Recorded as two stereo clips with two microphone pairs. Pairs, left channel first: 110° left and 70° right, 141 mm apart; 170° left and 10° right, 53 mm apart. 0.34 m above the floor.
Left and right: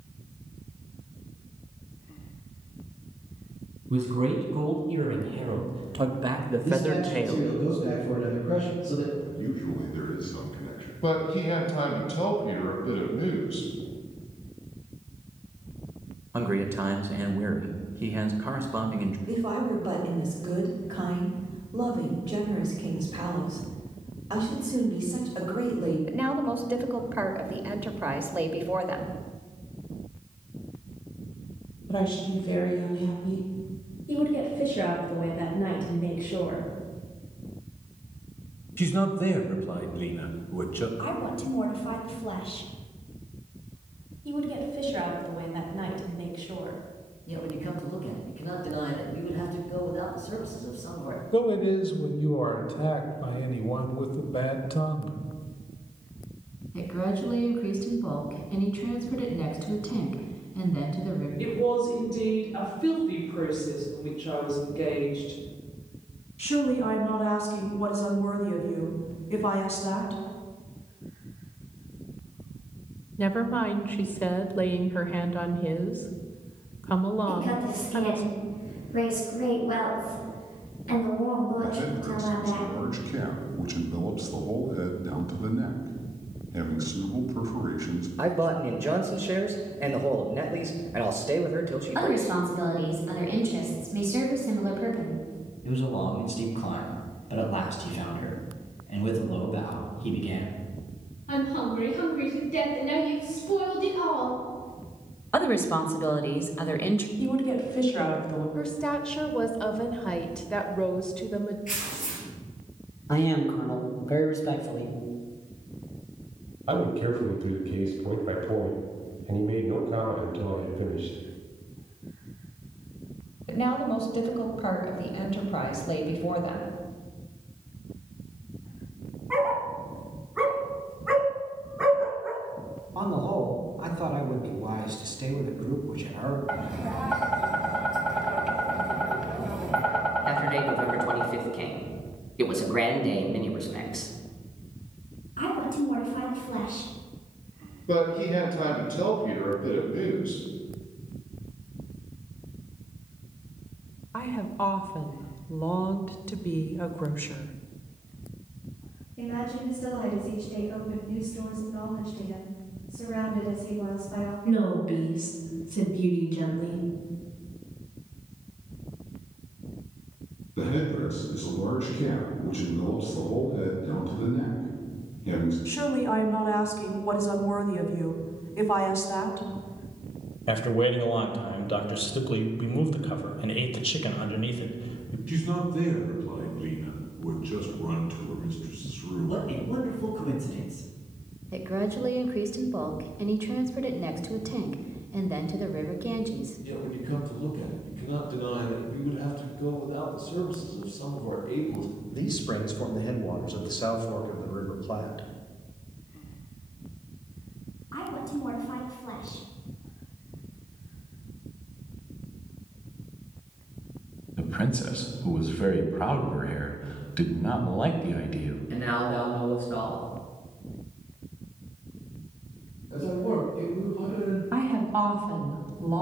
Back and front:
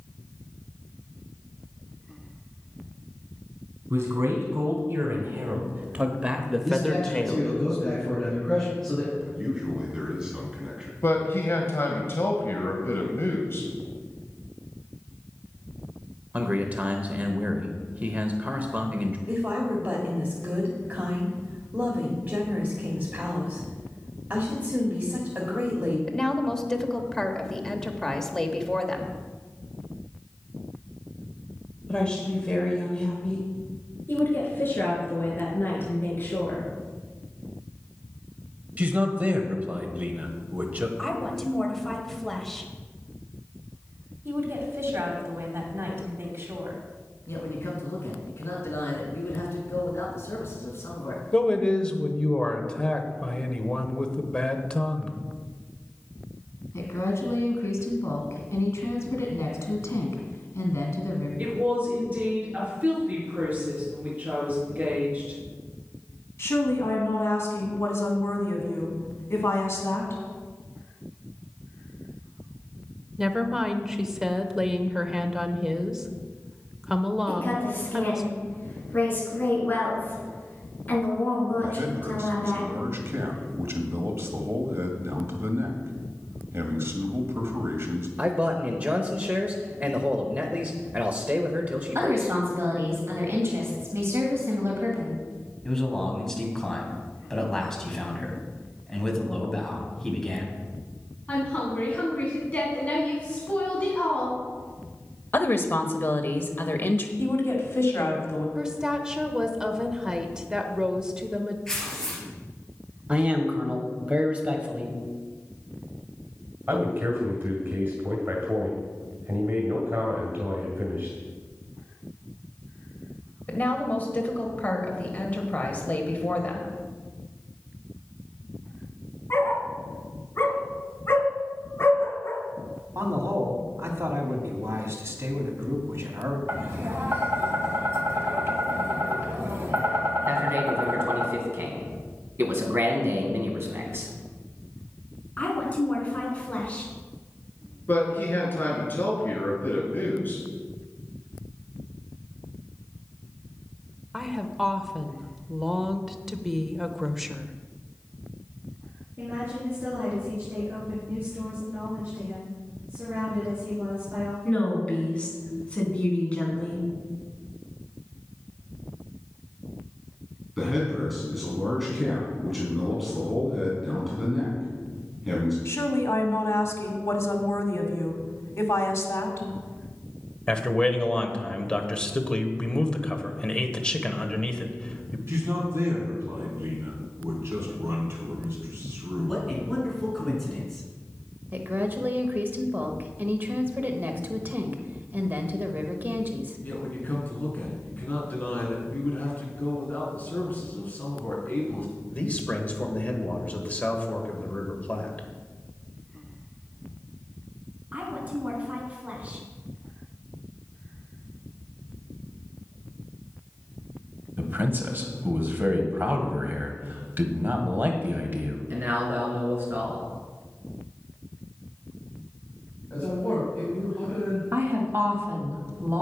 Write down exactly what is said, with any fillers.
Whose great gold earring herald tugged back the feathered tail. Goes back for another question, so that usually there is some connection. But he had time to tell Peter a bit of news. Hungry at times and weary, he has corresponding interest. If I were but in this good, kind, loving, generous king's palace, I should soon be such a great lady. But now the most difficult part of the enterprise lay before them. But I should be very unhappy. He would get Fisher out of the way that night and make sure. She's not there, replied Lena, woodchuck. I want to mortify the flesh. He would get Fisher out of the way that night and make sure. Yet when you come to look at it, you cannot deny that we would have to go without the services of some of our... So it is when you are attacked by anyone with a bad tongue. It gradually increased in bulk, and he transferred it next to a tank, and then to the river. It was indeed a filthy process in which I was engaged. Surely I am not asking what is unworthy of you, if I ask that. Never mind, she said, laying her hand on his. Come along. It cut the skin, raised great wealth, and the warm bush until my back. A large cap, which envelops the whole head down to the neck, having suitable perforations. I bought in Johnson shares and the whole of Netley's, and I'll stay with her till she... Other responsibilities, other interests may serve a similar purpose. It was a long and steep climb, but at last he found her, and with a low bow, he began. I'm hungry, hungry to death, and now you've spoiled it all. Other responsibilities, other interests. He would get Fisher out of the way. Her stature was of an height that rose to the... I am, Colonel, very respectfully. I would carefully through the case point by point, and he made no comment until I had finished. But now the most difficult part of the enterprise lay before them. On the whole, I thought I would be wise to stay with a group which had already... Saturday, November twenty-fifth came. It was a grand day in many respects. I want to mortify the flesh. But he had time to tell Peter a bit of news. I have often longed to be a grocer. Imagine his delight as each day opened new stores of knowledge to him, surrounded as he was by all... No, beast, said Beauty gently. The headdress is a large cap which envelops the whole head down to the neck. Having... Surely I am not asking what is unworthy of you, if I ask that. After waiting a long time, Doctor Stookley removed the cover and ate the chicken underneath it. She's not there, replied Lena, who had just run to her mistress's room. What a wonderful coincidence. It gradually increased in bulk, and he transferred it next to a tank, and then to the river Ganges. Yet when you come to look at it, you cannot deny that we would have to go without the services of some of our ablest. These springs form the headwaters of the South Fork of the River Platte. I want to mortify the flesh. The princess, who was very proud of her hair, did not like the idea. And now thou knowest all. As I work, it grew hotter. I have often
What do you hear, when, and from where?
3.9 s a man speaking: 40° right, 2.5 m; by 7.5 s 175° left, 1.0 m
6.6 s a man speaking: 85° left, 4 m
9.2 s a man speaking: 60° left, 3.5 m
11.0 s a man speaking: 140° left, 1.5 m
16.3 s a man speaking: 20° right, 1.0 m
19.3 s a woman speaking: 30° right, 1.8 m
26.1 s a woman speaking: 130° right, 1.0 m
31.9 s a woman speaking: 110° left, 1.6 m
34.1 s a woman speaking: 120° left, 5 m
38.8 s a man speaking: 40° left, 1.3 m
41.0 s a woman speaking: 85° left, 2.0 m
44.2 s a woman speaking: 20° right, 2.5 m
47.3 s a man speaking: 135° left, 4 m
51.3 s a man speaking: 110° left, 1.1 m
56.7 s a woman speaking: 175° right, 2.5 m
61.4 s a woman speaking: 50° left, 5 m
66.4 s a woman speaking: 140° left, 3 m
73.2 s a woman speaking: 55° left, 0.9 m
77.3 s a woman speaking: 115° left, 4.5 m
81.6 s a man speaking: 15° right, 1.6 m
88.2 s a man speaking: 25° right, 0.9 m
92.0 s a woman speaking: 5° right, 2 m
95.7 s a man speaking: 90° left, 2.5 m
101.3 s a woman speaking: 105° left, 3.5 m
105.3 s a woman speaking: 175° left, 1.1 m
107.2 s a woman speaking: 165° left, 2.5 m
108.5 s a woman speaking: 35° left, 1.1 m
111.7 s tearing paper: 90° left, 4 m
113.1 s a man speaking: 50° left, 1.8 m
116.7 s a man speaking: 45° right, 1.9 m
123.5 s a woman speaking: 125° left, 1.6 m
129.3 s a dog barking: 155° right, 1.5 m
132.9 s a man speaking: 15° right, 2 m
136.5 s tapping: 15° left, 1.8 m
140.3 s a man speaking: 20° left, 2.5 m
145.4 s a woman speaking: 105° left, 3.5 m
147.9 s a man speaking: 120° left, 4.5 m
154.1 s a woman speaking: 65° left, 0.8 m
159.2 s a woman speaking: 40° left, 4.5 m
164.4 s a woman speaking: 105° left, 3.5 m
170.6 s a man speaking: 75° left, 3 m
175.7 s a woman speaking: 175° left, 1.9 m
180.5 s a man speaking: 105° left, 1.2 m
185.3 s a man speaking: 10° left, 2.5 m
189.2 s a man speaking: 80° left, 5 m
191.5 s a woman speaking: 15° right, 1.1 m
196.6 s a man speaking: 110° left, 3.5 m
202.1 s a man speaking: 135° left, 1.6 m
207.9 s a woman speaking: 45° left, 3.5 m
214.4 s a man speaking: 30° left, 1.6 m
218.7 s a man speaking: 35° left, 3.5 m
222.9 s a man speaking: 115° left, 3 m
224.5 s a woman speaking: straight ahead, 2.5 m